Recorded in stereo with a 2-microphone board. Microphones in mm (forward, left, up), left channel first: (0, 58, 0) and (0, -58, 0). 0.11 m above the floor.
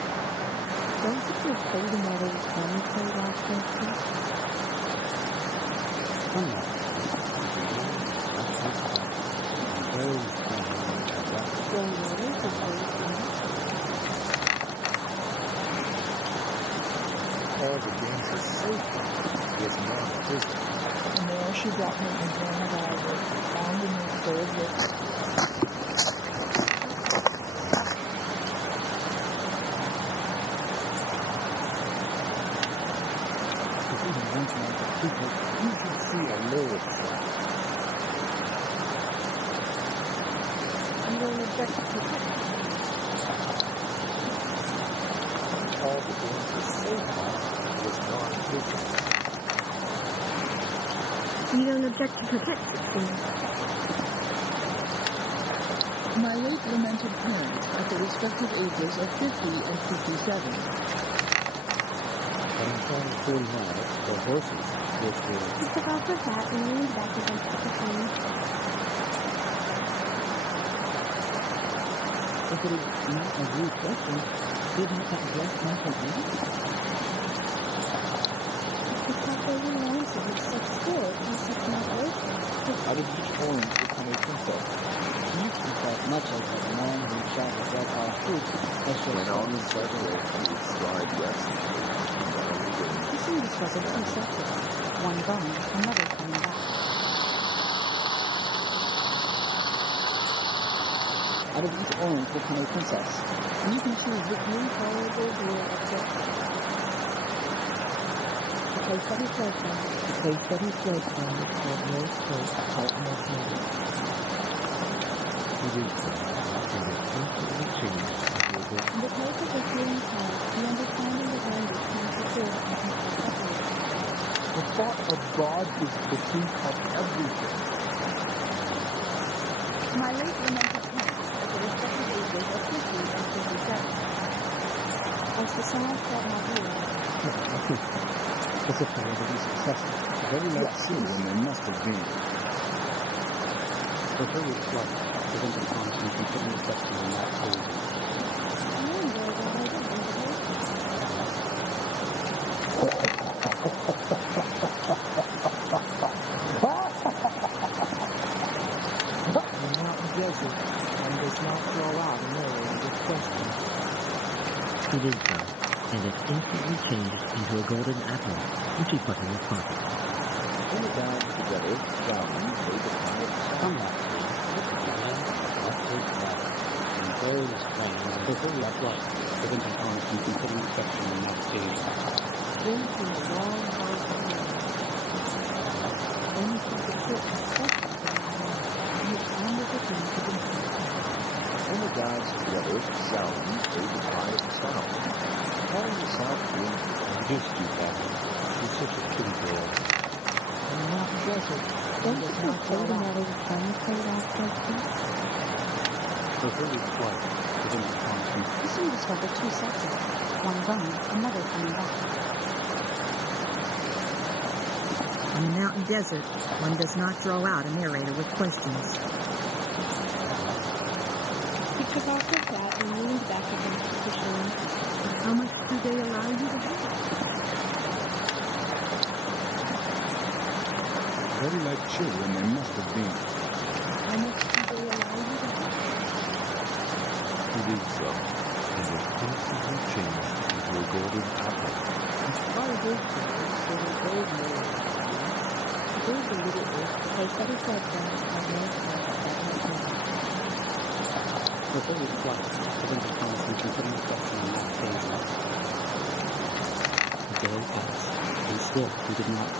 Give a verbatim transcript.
Don't you feel cold in that old cemetery last Thursday? I'm not. I'm very sorry. Don't worry, it's okay. All the games are safe. It's not physical. No, she brought me a Grandma that I was found in the third year. You should see a little. I'm going to check the ticket. All the games are safe. It's non-physical. You don't object to protect the thing. My late lamented parents at the respective ages of fifty and fifty-seven. I'm trying to say now for horses, which were... He took off his hat and leaned back against the frame. If it is not a rude question, didn't that just happen now? Because they didn't answer his six foot and six months. How did each orange become a princess? You can talk much like a man who shot a red hot fruit has just... And on the subject, he would slide west. He discovered two subjects, one gone, another coming back. Out of each orange will come a princess. You can choose which new holiday you will accept. The place that he fled from, the place that he fled from is called North Coast, called North Coast. It is so, and it instantly changed into a book. In the place of the healing child, the understanding of language comes before and the thought of God is the truth of everything. My late lamented parents at the respective ages of fifty and fifty-seven. As the sound that my ears. No, I think so. As if they were the least successful. Very like yes, children there must have been. For her reflect, preventing Thompson from putting the question on that occasion. I enjoyed what I did in the desert and does not throw out an arrow with questions. He did so, and it instantly changed into a golden apple, which he put in his pocket. When the guys together, Darwin made the kind of sound that took the began up his letter, and very restrained and for her reflect, preventing Thompson from putting the question on that occasion. Then came a long, hard silence. Then he felt a foot especially down the line. And its hand was again to be when the gods together, shouting, made the cry of the south. Calling the south wind to them. It is too bad. She's such a pretty girl. In the mountain desert, don't you feel cold in that old cemetery last Thursday? For hurried flight, preventing Thompson. He soon discovered two subjects, one gone, another coming back. In the mountain desert, one does not draw out a narrator with questions. He took off his hat and leaned back against the cushion. But how much do they allow you to have? Very like children they must have been. How much do they allow you to have? He did so, and it instantly changed into a golden apple. By his standards, they were old married. It is the little earth, the place that he fled from is called North Coast, called North Coast. For hurried flight, preventing Thompson from putting the question on that occasion. A day passed, and still he did not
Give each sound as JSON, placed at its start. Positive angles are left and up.
{"t": 1.0, "sound": "a woman speaking", "side_deg": 35}
{"t": 6.3, "sound": "a man speaking", "side_deg": 25}
{"t": 11.7, "sound": "a woman speaking", "side_deg": 25}
{"t": 17.6, "sound": "a man speaking", "side_deg": -30}
{"t": 21.1, "sound": "a woman speaking", "side_deg": 5}
{"t": 24.8, "sound": "footsteps", "side_deg": 35}
{"t": 33.9, "sound": "a man speaking", "side_deg": 60}
{"t": 35.6, "sound": "a man speaking", "side_deg": -20}
{"t": 41.0, "sound": "a woman speaking", "side_deg": 15}
{"t": 45.8, "sound": "a man speaking", "side_deg": 25}
{"t": 51.5, "sound": "a woman speaking", "side_deg": 20}
{"t": 56.1, "sound": "a woman speaking", "side_deg": -40}
{"t": 62.6, "sound": "a man speaking", "side_deg": 70}
{"t": 65.6, "sound": "a woman speaking", "side_deg": 30}
{"t": 72.5, "sound": "a man speaking", "side_deg": 55}
{"t": 79.1, "sound": "a woman speaking", "side_deg": 70}
{"t": 82.9, "sound": "a man speaking", "side_deg": 75}
{"t": 85.7, "sound": "a man speaking", "side_deg": 55}
{"t": 89.1, "sound": "a man speaking", "side_deg": 30}
{"t": 93.1, "sound": "a woman speaking", "side_deg": 35}
{"t": 96.5, "sound": "a drill", "side_deg": 45}
{"t": 101.5, "sound": "a man speaking", "side_deg": -40}
{"t": 104.5, "sound": "a woman speaking", "side_deg": 80}
{"t": 108.8, "sound": "a woman speaking", "side_deg": 35}
{"t": 110.1, "sound": "a woman speaking", "side_deg": -20}
{"t": 115.6, "sound": "a man speaking", "side_deg": -15}
{"t": 118.9, "sound": "a woman speaking", "side_deg": -50}
{"t": 124.5, "sound": "a man speaking", "side_deg": 35}
{"t": 129.9, "sound": "a woman speaking", "side_deg": 25}
{"t": 135.4, "sound": "a woman speaking", "side_deg": 65}
{"t": 137.2, "sound": "a man speaking", "side_deg": 35}
{"t": 140.2, "sound": "a man speaking", "side_deg": 30}
{"t": 144.2, "sound": "a man speaking", "side_deg": 50}
{"t": 148.8, "sound": "a woman speaking", "side_deg": 70}
{"t": 152.7, "sound": "laughter", "side_deg": 40}
{"t": 159.5, "sound": "a man speaking", "side_deg": 70}
{"t": 164.9, "sound": "a man speaking", "side_deg": 15}
{"t": 170.7, "sound": "a man speaking", "side_deg": 65}
{"t": 173.6, "sound": "a man speaking", "side_deg": 55}
{"t": 178.3, "sound": "a man speaking", "side_deg": 85}
{"t": 182.6, "sound": "a woman speaking", "side_deg": 30}
{"t": 186.4, "sound": "a woman speaking", "side_deg": 25}
{"t": 191.7, "sound": "a man speaking", "side_deg": 35}
{"t": 197.1, "sound": "a man speaking", "side_deg": 80}
{"t": 200.7, "sound": "a man speaking", "side_deg": 45}
{"t": 202.0, "sound": "a woman speaking", "side_deg": 70}
{"t": 206.4, "sound": "a man speaking", "side_deg": 60}
{"t": 208.6, "sound": "a woman speaking", "side_deg": 5}
{"t": 215.3, "sound": "a man speaking", "side_deg": -25}
{"t": 221.8, "sound": "a woman speaking", "side_deg": 80}
{"t": 225.0, "sound": "a woman speaking", "side_deg": 20}
{"t": 231.3, "sound": "a man speaking", "side_deg": 0}
{"t": 233.9, "sound": "a woman speaking", "side_deg": 45}
{"t": 237.5, "sound": "a man speaking", "side_deg": 0}
{"t": 242.4, "sound": "a woman speaking", "side_deg": 45}
{"t": 247.0, "sound": "a woman speaking", "side_deg": 80}
{"t": 251.7, "sound": "a man speaking", "side_deg": 75}
{"t": 257.3, "sound": "a man speaking", "side_deg": 70}